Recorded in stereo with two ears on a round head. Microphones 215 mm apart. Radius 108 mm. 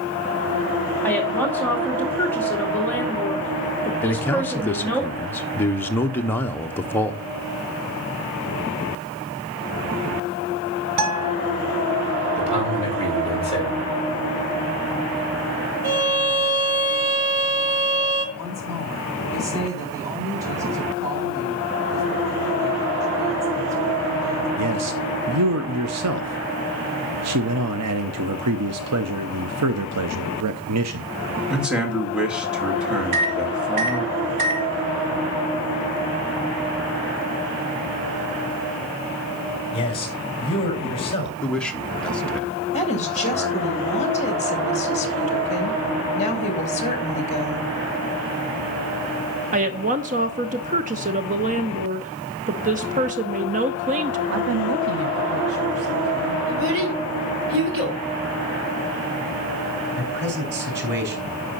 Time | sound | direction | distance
1.0 | a woman speaking | 10° left (ahead or behind) | 2 m
4.0 | a man speaking | 10° left (ahead or behind) | 0.9 m
11.0 | a guitar | 85° right | 6.5 m
12.4 | a man speaking | 25° right (ahead or behind) | 4.5 m
15.8 | a violin | 80° right | 6 m
18.4 | a woman speaking | 15° right (ahead or behind) | 6.5 m
24.6 | a man speaking | 70° right (ahead or behind) | 0.7 m
31.5 | a man speaking | 5° right (ahead or behind) | 2.0 m
33.1 | a microwave | 85° right | 2.5 m
39.7 | a man speaking | 25° left (ahead or behind) | 5.5 m
41.4 | a man speaking | 5° left (ahead or behind) | 1.1 m
42.7 | a woman speaking | 30° left (ahead or behind) | 2 m
49.5 | a woman speaking | 30° right (ahead or behind) | 0.7 m
54.3 | a woman speaking | 65° right (ahead or behind) | 0.8 m
56.5 | a child speaking | 55° right (ahead or behind) | 3.5 m
60.0 | a man speaking | 50° right (ahead or behind) | 3.5 m